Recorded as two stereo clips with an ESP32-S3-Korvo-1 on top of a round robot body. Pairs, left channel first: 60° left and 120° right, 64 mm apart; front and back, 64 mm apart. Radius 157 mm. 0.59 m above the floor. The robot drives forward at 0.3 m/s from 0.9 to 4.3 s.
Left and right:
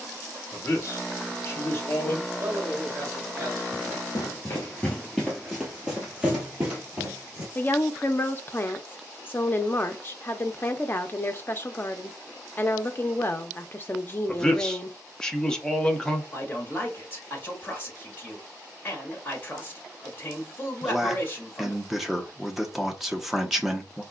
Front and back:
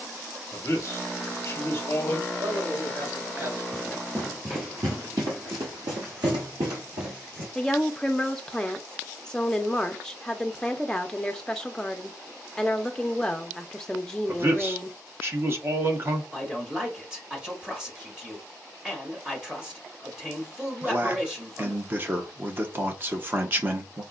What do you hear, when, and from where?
0.5 s a man speaking: 25° left, 1.7 m; by 2.2 s 30° left, 1.4 m
2.3 s a man speaking: 155° right, 1.6 m; by 3.6 s 160° right, 1.9 m
3.7 s running footsteps: 65° left, 0.9 m; by 7.5 s straight behind, 2.0 m
7.5 s a woman speaking: 70° left, 0.6 m
14.3 s a man speaking: 135° left, 0.9 m
16.3 s a man speaking: 105° left, 1.4 m
20.8 s a man speaking: 155° left, 0.8 m